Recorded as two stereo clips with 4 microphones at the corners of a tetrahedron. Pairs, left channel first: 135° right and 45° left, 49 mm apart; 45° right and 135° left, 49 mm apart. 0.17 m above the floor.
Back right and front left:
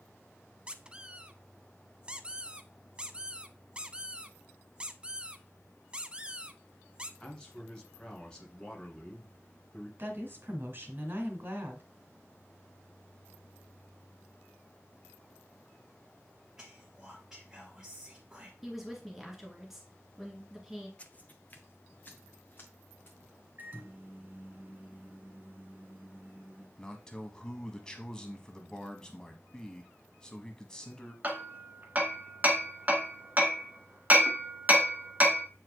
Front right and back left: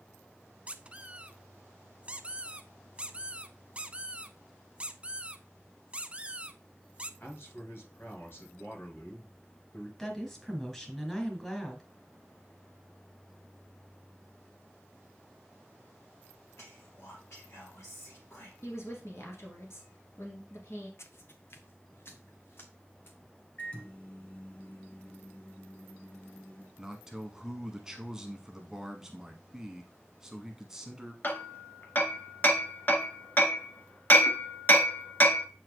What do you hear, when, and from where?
0.7 s a squeak: 100° left, 0.5 m
7.2 s a man speaking: 65° right, 2.5 m
10.0 s a woman speaking: 30° left, 1.7 m
16.6 s whispering: 35° right, 2.5 m
18.6 s a woman speaking: 40° right, 2 m
21.0 s footsteps: 70° right, 0.5 m; by 23.2 s 85° right, 3.5 m
23.6 s a microwave: straight ahead, 2 m
26.8 s a man speaking: 175° right, 1.1 m
31.2 s hammering: 5° right, 1.4 m